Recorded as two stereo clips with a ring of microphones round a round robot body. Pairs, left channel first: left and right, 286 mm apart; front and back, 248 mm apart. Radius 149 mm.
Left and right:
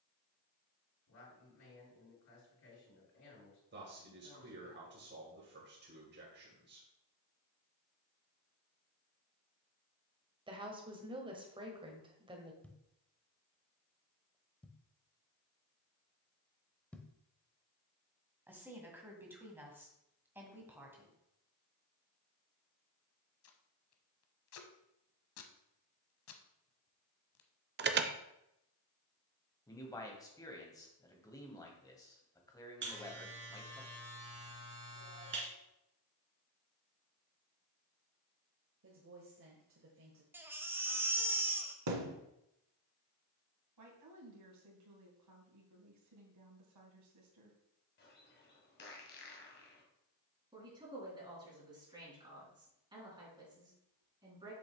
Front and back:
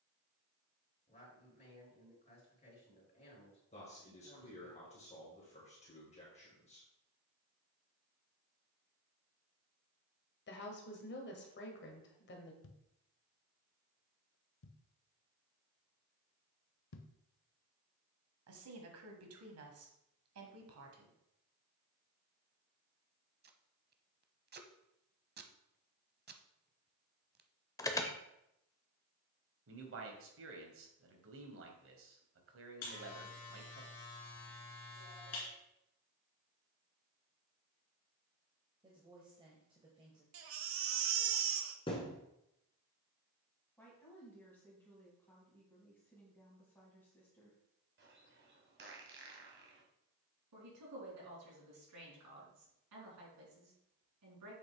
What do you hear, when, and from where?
1.1 s a man speaking: 60° left, 4 m
3.7 s a man speaking: 55° right, 2 m
10.5 s a woman speaking: 25° right, 1.6 m
12.6 s a thud: 5° left, 0.7 m
18.5 s a woman speaking: 175° right, 1.9 m
23.4 s tape being pulled: 130° left, 0.9 m
27.8 s an alarm: 70° right, 0.6 m
29.7 s a man speaking: 165° left, 1.9 m
32.8 s a buzzer: 40° right, 2.5 m
38.8 s a woman speaking: 115° right, 1.3 m
40.3 s a baby crying: 170° right, 0.8 m
41.9 s a thud: 75° right, 1.2 m
43.8 s a woman speaking: 80° right, 2.5 m
48.0 s a bird: 140° left, 2.0 m
50.5 s a woman speaking: 165° right, 4 m